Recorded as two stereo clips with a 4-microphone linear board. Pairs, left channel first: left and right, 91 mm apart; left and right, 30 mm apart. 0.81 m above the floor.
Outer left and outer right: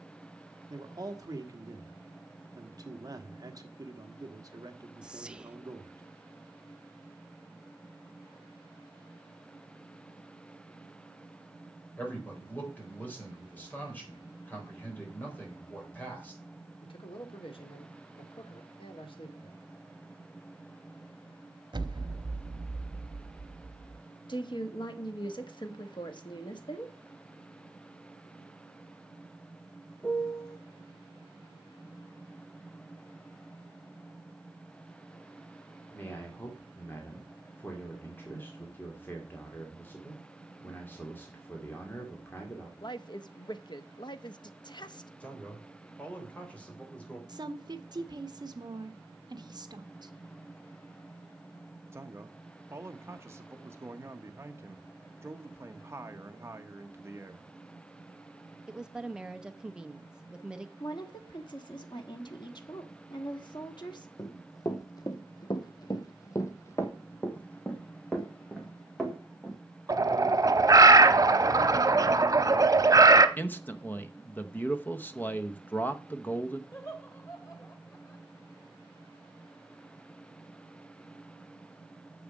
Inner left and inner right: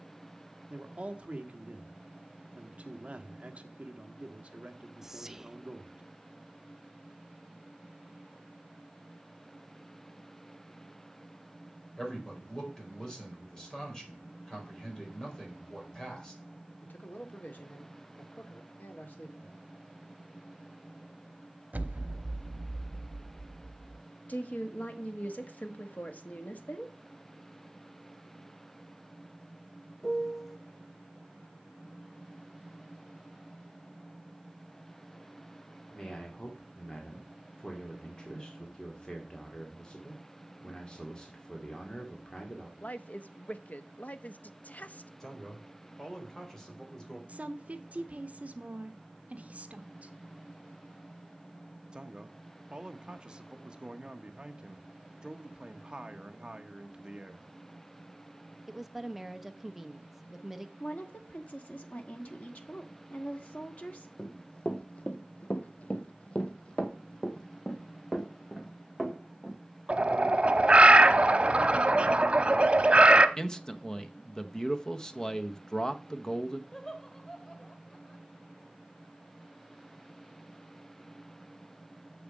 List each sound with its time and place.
0.7 s a man speaking: 45° right (ahead or behind), 1.3 m
5.0 s whispering: 10° right (ahead or behind), 0.5 m
12.0 s a man speaking: 20° left (ahead or behind), 4 m
16.8 s a man speaking: 75° left (ahead or behind), 2.0 m
21.7 s an explosion: 60° right (ahead or behind), 0.7 m
24.3 s a woman speaking: 60° left (ahead or behind), 1.4 m
30.0 s a piano: 5° left (ahead or behind), 0.8 m
35.9 s a man speaking: 25° left (ahead or behind), 2 m
42.8 s a woman speaking: 55° left (ahead or behind), 0.7 m
45.2 s a man speaking: 15° left (ahead or behind), 3.5 m
47.3 s a woman speaking: 50° right (ahead or behind), 1.1 m
51.9 s a man speaking: 30° right (ahead or behind), 1.0 m
58.7 s a woman speaking: 10° right (ahead or behind), 0.8 m
60.8 s a woman speaking: 55° left (ahead or behind), 1.3 m
64.2 s running footsteps: 40° left (ahead or behind), 1.9 m; by 69.6 s 5° left (ahead or behind), 3.5 m
69.9 s a bird: 40° right (ahead or behind), 0.8 m
73.4 s a man speaking: 20° left (ahead or behind), 0.8 m
76.7 s laughter: 35° left (ahead or behind), 1.6 m